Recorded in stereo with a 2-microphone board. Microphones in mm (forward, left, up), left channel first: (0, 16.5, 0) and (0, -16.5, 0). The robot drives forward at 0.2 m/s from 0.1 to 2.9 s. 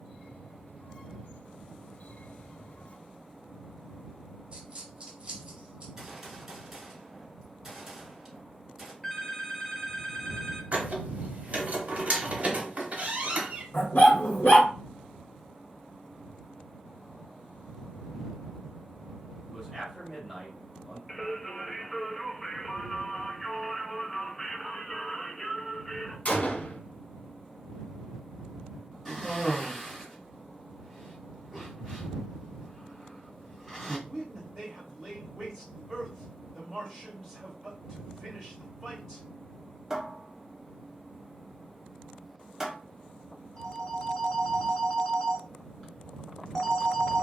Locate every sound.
4.5 s a dropped coin: 25° right (ahead or behind), 1.1 m
6.0 s a gunshot: 5° right (ahead or behind), 1.1 m
9.0 s a phone ringing: 10° left (ahead or behind), 0.9 m
10.7 s a squeak: 45° right (ahead or behind), 0.7 m
13.7 s a dog barking: 80° left, 1.1 m
19.5 s a man speaking: centre (ahead or behind), 1.2 m
21.1 s singing: 10° left (ahead or behind), 0.7 m
26.2 s a gunshot: 50° left (ahead or behind), 0.6 m
29.1 s a cough: 5° right (ahead or behind), 1.6 m
34.1 s a man speaking: 10° right (ahead or behind), 1.4 m
39.9 s a cupboard door: 15° right (ahead or behind), 0.5 m
43.6 s a phone ringing: 25° left (ahead or behind), 0.8 m